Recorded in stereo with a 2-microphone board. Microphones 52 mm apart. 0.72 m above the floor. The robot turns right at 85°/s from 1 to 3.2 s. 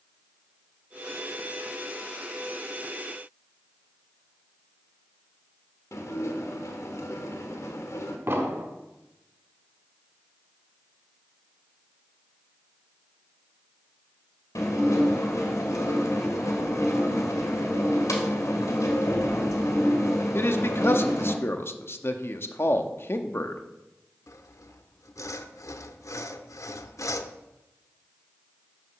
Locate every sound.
5.9 s dishes clattering: 70° left (ahead or behind), 1.2 m
8.3 s an explosion: 50° right (ahead or behind), 1.4 m
14.6 s dishes clattering: 85° left, 2.0 m
20.3 s a man speaking: 50° left (ahead or behind), 0.9 m
24.3 s sawing: 75° left (ahead or behind), 0.6 m